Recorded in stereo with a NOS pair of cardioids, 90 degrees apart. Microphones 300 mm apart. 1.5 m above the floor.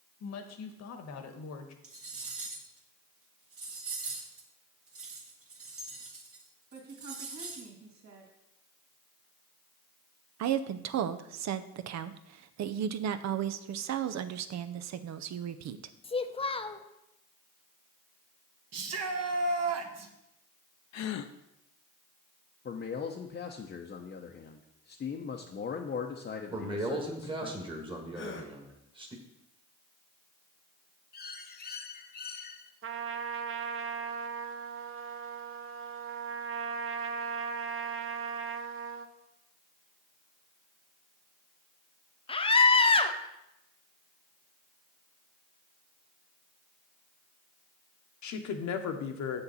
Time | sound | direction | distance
0.2 | a woman speaking | 60° left | 1.3 m
1.8 | cutlery clinking | 50° right | 1.8 m
6.7 | a woman speaking | 60° right | 2.5 m
10.4 | a woman speaking | 65° right | 0.6 m
16.0 | a child speaking | 20° left | 0.7 m
18.7 | a shout | 55° right | 1.4 m
20.9 | a gasp | 60° left | 0.7 m
22.6 | a man speaking | 40° left | 0.8 m
26.5 | a man speaking | 15° right | 1.5 m
28.1 | a gasp | 45° left | 1.2 m
31.1 | a bird | 35° left | 0.9 m
32.8 | a trumpet | 45° right | 0.7 m
42.3 | a scream | 20° left | 0.9 m
48.2 | a woman speaking | 70° left | 1.1 m